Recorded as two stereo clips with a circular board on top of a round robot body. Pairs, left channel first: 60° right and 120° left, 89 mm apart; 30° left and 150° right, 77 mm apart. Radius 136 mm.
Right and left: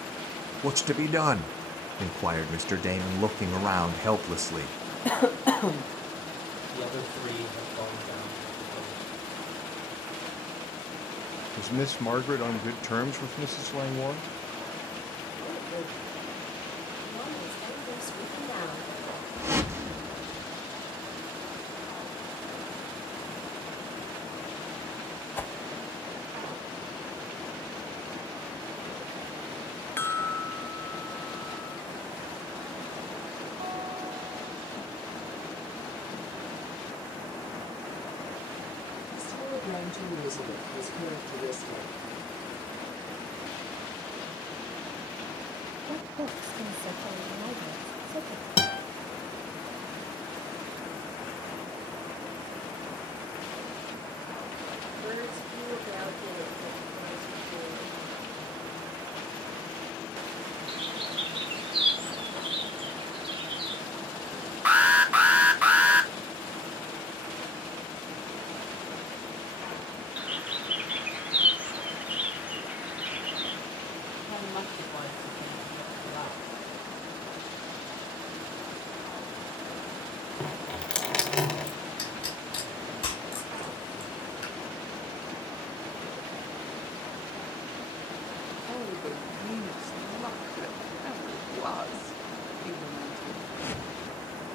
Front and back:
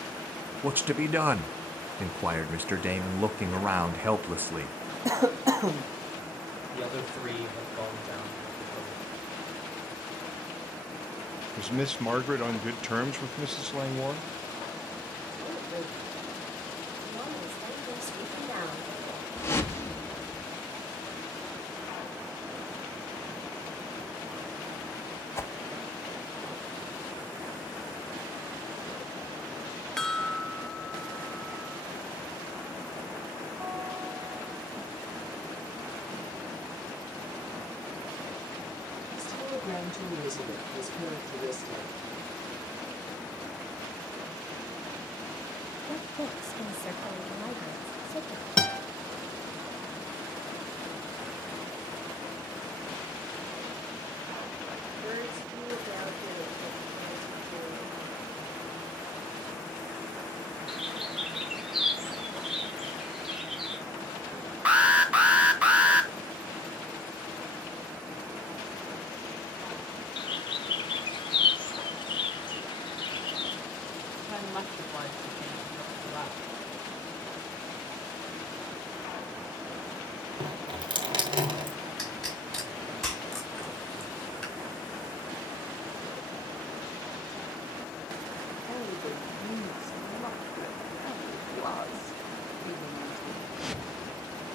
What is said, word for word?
"What's to be done?" inquired Mister Damon, looking around helplessly. The other three have gone down. Is Miss Margaret on good terms with Missus Langwarren? To Elizabeth was characteristic. What books can circle in the library? Sit down. Birds flew about here at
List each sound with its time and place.
0.6 s a man speaking: 155° left, 0.8 m
5.0 s a cough: 125° right, 0.9 m
6.7 s a man speaking: 65° right, 3.5 m
11.6 s a man speaking: 75° right, 0.7 m
15.4 s a woman speaking: 95° right, 4 m
19.4 s a whoosh: 75° left, 1.3 m
25.4 s a whoosh: 5° right, 0.9 m
30.0 s a chime: 45° right, 0.7 m
33.6 s a guitar: 140° left, 0.8 m
39.1 s a woman speaking: 60° right, 6 m
45.9 s a woman speaking: 110° left, 0.9 m
48.6 s a guitar: 50° right, 1.6 m
55.0 s a woman speaking: 155° left, 2.5 m
60.7 s a bird: 125° left, 1.5 m
64.7 s an alarm: 160° left, 1.8 m
70.2 s a bird: 45° left, 0.5 m
74.3 s a woman speaking: 55° right, 3.5 m
80.4 s dripping: 140° right, 2 m
82.0 s a pop: 55° right, 4 m
88.7 s a woman speaking: 30° left, 1.3 m
93.5 s a whoosh: 75° right, 0.7 m